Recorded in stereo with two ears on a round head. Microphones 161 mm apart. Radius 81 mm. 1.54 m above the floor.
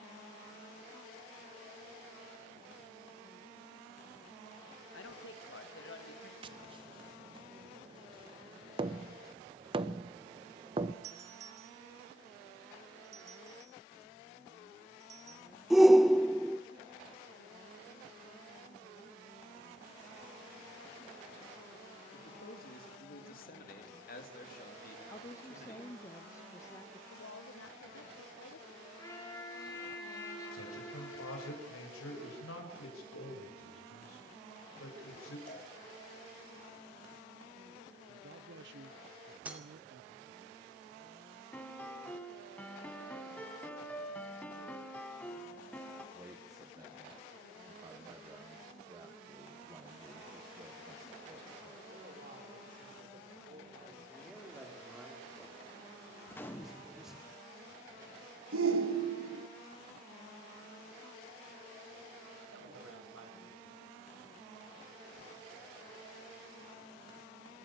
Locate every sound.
4.9 s a man speaking: 75° left (ahead or behind), 1.6 m; by 6.3 s 60° left (ahead or behind), 2.5 m
6.4 s tapping: 30° right (ahead or behind), 0.7 m
11.0 s a doorbell: 40° right (ahead or behind), 1.5 m
15.7 s a shout: centre (ahead or behind), 0.6 m
22.1 s a man speaking: 50° left (ahead or behind), 3.5 m
25.1 s a woman speaking: 15° left (ahead or behind), 0.6 m
27.1 s a woman speaking: 75° left (ahead or behind), 1.2 m
29.0 s a trumpet: 20° left (ahead or behind), 5 m
30.5 s a man speaking: 85° left, 6.5 m
35.5 s a cowbell: 40° left (ahead or behind), 6 m
38.1 s a man speaking: 65° right (ahead or behind), 0.8 m
39.5 s breaking glass: 10° right (ahead or behind), 2.5 m
41.5 s a piano: 10° left (ahead or behind), 2 m
46.1 s a man speaking: 20° right (ahead or behind), 1.6 m
51.9 s a man speaking: 45° right (ahead or behind), 4 m
54.1 s a man speaking: 5° right (ahead or behind), 3.5 m
56.2 s a gunshot: 10° left (ahead or behind), 0.5 m
58.5 s a shout: 80° right, 1.8 m
62.5 s a man speaking: 85° right, 8.5 m